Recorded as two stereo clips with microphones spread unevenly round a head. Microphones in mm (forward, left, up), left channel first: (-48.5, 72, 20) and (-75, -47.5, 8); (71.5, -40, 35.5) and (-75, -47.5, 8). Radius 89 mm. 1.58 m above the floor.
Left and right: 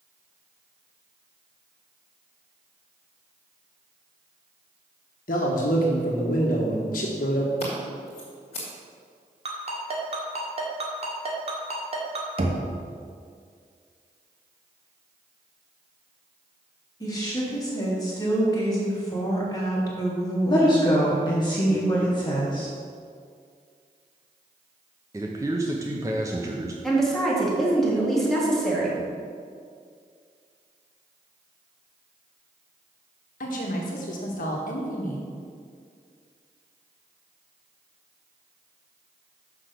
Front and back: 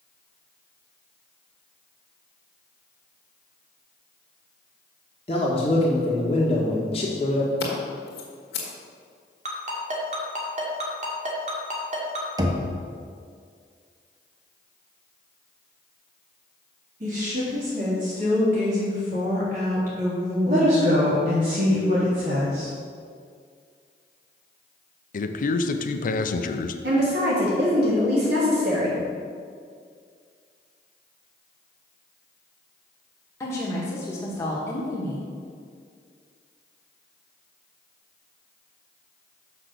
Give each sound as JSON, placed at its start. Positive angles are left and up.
{"t": 5.3, "sound": "a man speaking", "azimuth_deg": 60, "distance_m": 1.5}
{"t": 7.6, "sound": "scissors", "azimuth_deg": 25, "distance_m": 1.7}
{"t": 9.4, "sound": "a ringtone", "azimuth_deg": -135, "distance_m": 1.9}
{"t": 12.4, "sound": "knocking", "azimuth_deg": -110, "distance_m": 0.9}
{"t": 17.0, "sound": "a woman speaking", "azimuth_deg": 140, "distance_m": 3.0}
{"t": 20.5, "sound": "a woman speaking", "azimuth_deg": 135, "distance_m": 1.5}
{"t": 25.1, "sound": "a man speaking", "azimuth_deg": -30, "distance_m": 0.7}
{"t": 26.8, "sound": "a woman speaking", "azimuth_deg": 165, "distance_m": 3.0}
{"t": 33.4, "sound": "a woman speaking", "azimuth_deg": 75, "distance_m": 1.6}